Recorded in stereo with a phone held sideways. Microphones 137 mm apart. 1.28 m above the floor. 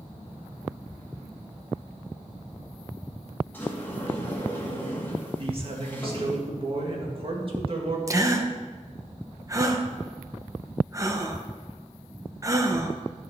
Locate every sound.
3.5 s a sliding door: 15° left (ahead or behind), 2 m
5.4 s a man speaking: 40° right (ahead or behind), 2 m
8.1 s a gasp: 25° right (ahead or behind), 0.8 m